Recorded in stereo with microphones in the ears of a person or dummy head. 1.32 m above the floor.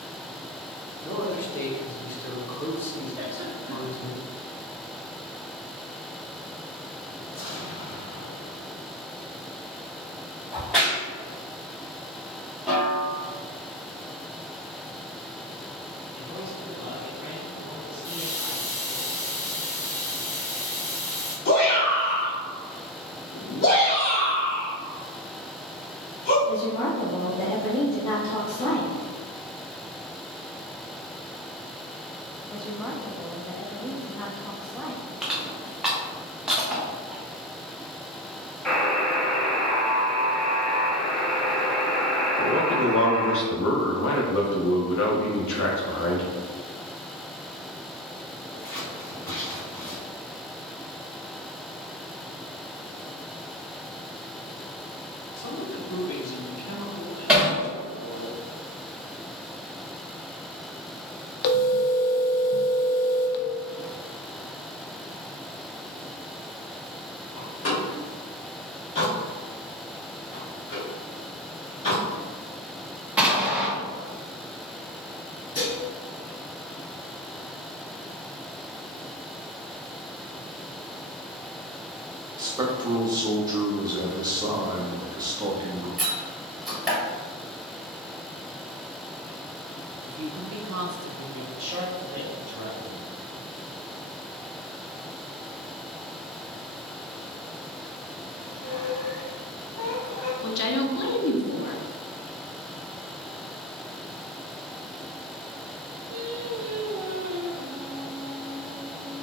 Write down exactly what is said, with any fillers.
Your mistake is to recruit these extra content. It is remarkable that Ephraim did not talk slang. It is remarkable that Ephraim did not talk slang. What could the law reverse the murderer might have left the wood without leaving tracks behind him? Spectral soldier was at his side like a stalking group. If you can be constantly being sharp to make it travel. Which I don't blame you for.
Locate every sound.
1.0 s a man speaking: 15° left (ahead or behind), 0.8 m
3.1 s a giggle: 20° right (ahead or behind), 0.9 m
7.3 s an explosion: 35° left (ahead or behind), 1.4 m
10.5 s a crack: 5° left (ahead or behind), 1.2 m
12.7 s a snare drum: 5° right (ahead or behind), 1.3 m
16.1 s a man speaking: 15° right (ahead or behind), 1.7 m
18.0 s a running tap: 15° left (ahead or behind), 0.5 m
21.4 s a shout: 40° left (ahead or behind), 1.8 m
26.5 s a woman speaking: 60° left (ahead or behind), 1.0 m
32.5 s a woman speaking: centre (ahead or behind), 0.7 m
35.2 s crushing: 5° right (ahead or behind), 0.8 m
38.6 s a buzzer: 5° left (ahead or behind), 1.0 m
42.4 s a man speaking: 70° left (ahead or behind), 0.9 m
48.5 s scissors: 15° left (ahead or behind), 2.0 m
55.4 s a man speaking: 65° left (ahead or behind), 1.0 m
57.3 s hammering: 5° right (ahead or behind), 1.2 m
61.4 s a phone ringing: 55° left (ahead or behind), 0.5 m
67.4 s a door slam: 40° left (ahead or behind), 1.9 m
73.2 s an explosion: 5° right (ahead or behind), 0.8 m
75.5 s dishes clattering: 45° left (ahead or behind), 1.7 m
82.4 s a man speaking: 20° right (ahead or behind), 0.6 m
86.0 s a door slam: centre (ahead or behind), 1.5 m
90.0 s a woman speaking: 80° right, 0.7 m
91.5 s a man speaking: 30° right (ahead or behind), 1.3 m
98.4 s a squeak: 65° left (ahead or behind), 1.5 m
100.4 s a woman speaking: 55° left (ahead or behind), 0.7 m
106.1 s singing: 55° right (ahead or behind), 0.6 m